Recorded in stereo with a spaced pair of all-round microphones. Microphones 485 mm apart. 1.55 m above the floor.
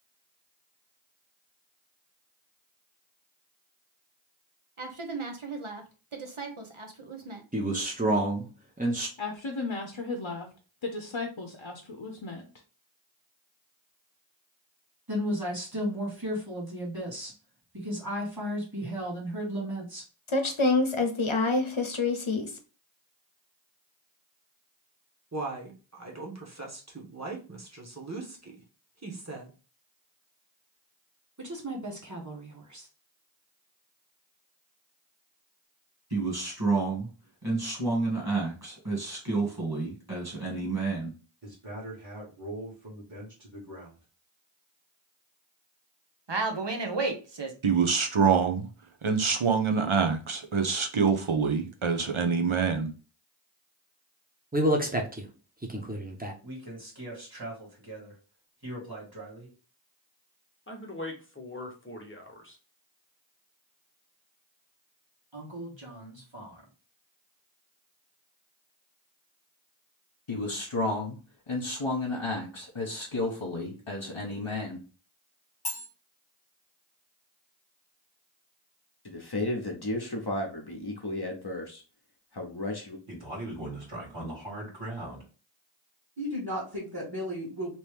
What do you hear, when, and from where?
4.8 s a woman speaking: 80° right, 0.9 m
7.5 s a man speaking: 15° right (ahead or behind), 0.7 m
9.2 s a woman speaking: 65° left (ahead or behind), 0.6 m
15.1 s a woman speaking: 50° right (ahead or behind), 2.0 m
20.3 s a woman speaking: 75° left (ahead or behind), 0.8 m
25.3 s a woman speaking: 35° right (ahead or behind), 1.1 m
31.4 s a woman speaking: 35° right (ahead or behind), 1.1 m
36.1 s a man speaking: 50° right (ahead or behind), 2 m
41.4 s a man speaking: 55° right (ahead or behind), 1.4 m
46.3 s a man speaking: 60° right (ahead or behind), 0.7 m
47.6 s a man speaking: 75° right (ahead or behind), 0.7 m
54.5 s a man speaking: 20° right (ahead or behind), 0.8 m
56.4 s a man speaking: 50° right (ahead or behind), 1.9 m
60.7 s a man speaking: 25° left (ahead or behind), 0.9 m
65.3 s a man speaking: 65° right (ahead or behind), 1.6 m
70.3 s a man speaking: 65° left (ahead or behind), 0.9 m
75.7 s cutlery clinking: 35° left (ahead or behind), 1.1 m
79.0 s a man speaking: 50° left (ahead or behind), 0.7 m
83.1 s a man speaking: 70° right (ahead or behind), 1.9 m
86.2 s a woman speaking: 50° right (ahead or behind), 1.4 m